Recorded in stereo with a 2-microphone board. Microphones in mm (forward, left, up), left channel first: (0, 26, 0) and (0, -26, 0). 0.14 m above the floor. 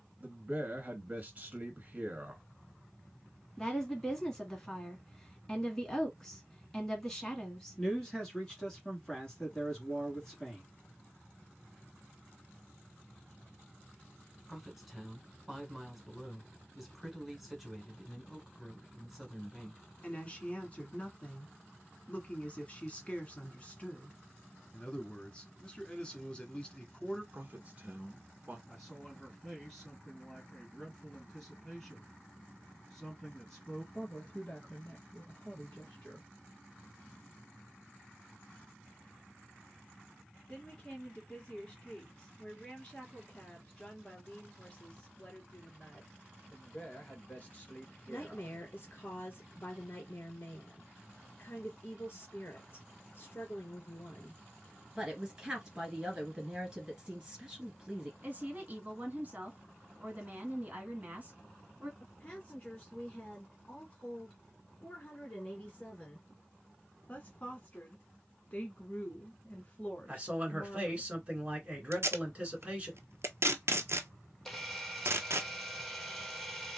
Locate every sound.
0.2 s a man speaking: 30° right (ahead or behind), 1.2 m
3.6 s a woman speaking: 10° left (ahead or behind), 1.4 m
7.8 s a man speaking: 10° left (ahead or behind), 2.5 m
14.5 s a man speaking: 5° right (ahead or behind), 1.6 m
20.0 s a woman speaking: 30° left (ahead or behind), 1.3 m
24.7 s a man speaking: 20° left (ahead or behind), 1.2 m
27.3 s a man speaking: 35° right (ahead or behind), 1.2 m
28.7 s a man speaking: 5° left (ahead or behind), 2.5 m
33.9 s a woman speaking: 15° left (ahead or behind), 1.7 m
40.5 s a woman speaking: 15° left (ahead or behind), 2 m
46.5 s a man speaking: 30° left (ahead or behind), 1.9 m
48.1 s a woman speaking: 50° left (ahead or behind), 2 m
55.0 s a woman speaking: 15° right (ahead or behind), 2 m
58.2 s a woman speaking: 35° right (ahead or behind), 1.8 m
62.0 s a woman speaking: 20° left (ahead or behind), 1.9 m
67.1 s a woman speaking: 25° left (ahead or behind), 1.1 m
70.1 s a man speaking: 25° right (ahead or behind), 2 m
71.9 s tape being pulled: 65° right (ahead or behind), 0.8 m
74.5 s a camera shutter: 5° left (ahead or behind), 2 m